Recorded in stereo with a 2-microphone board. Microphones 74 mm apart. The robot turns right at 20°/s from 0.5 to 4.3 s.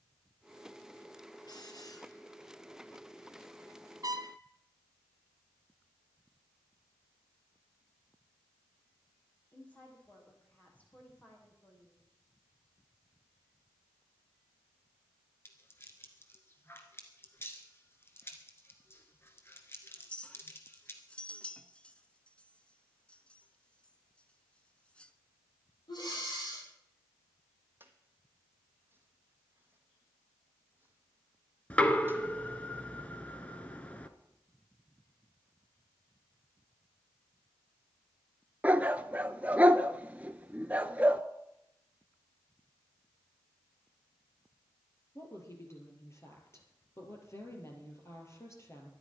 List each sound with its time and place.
1.5 s a hiss: 60° left (ahead or behind), 1.7 m; by 2.1 s 55° left (ahead or behind), 1.7 m
4.0 s a trumpet: 55° right (ahead or behind), 0.9 m; by 4.4 s 60° right (ahead or behind), 0.9 m
9.5 s a woman speaking: 20° left (ahead or behind), 5.5 m
15.4 s a rattle: 35° left (ahead or behind), 2 m
20.1 s a clink: 15° left (ahead or behind), 0.8 m
25.9 s breathing: 75° left (ahead or behind), 6.5 m
27.8 s a squeak: 30° right (ahead or behind), 1.6 m
31.7 s knocking: 20° left (ahead or behind), 1.0 m
38.6 s a dog barking: 20° right (ahead or behind), 0.7 m
45.1 s a woman speaking: 40° left (ahead or behind), 4 m